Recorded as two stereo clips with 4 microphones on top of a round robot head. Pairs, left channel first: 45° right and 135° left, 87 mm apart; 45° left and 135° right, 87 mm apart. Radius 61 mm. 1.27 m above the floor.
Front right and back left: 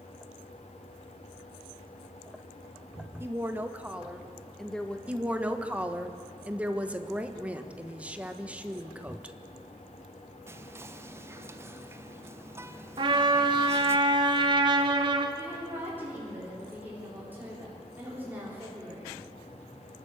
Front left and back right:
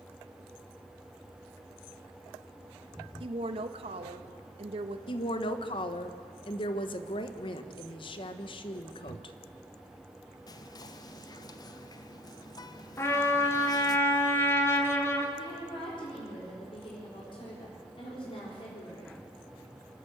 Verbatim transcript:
He wore no collar, and there was, he wore no collar, and there was a great rent in his shabby shooting coat.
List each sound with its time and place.
3.2 s a woman speaking: 160° right, 1.4 m; by 5.0 s 120° right, 1.3 m
5.1 s a woman speaking: 65° left, 1.4 m
10.5 s whispering: 80° left, 1.3 m
13.0 s a trumpet: 105° left, 1.7 m
15.4 s a woman speaking: 70° left, 4 m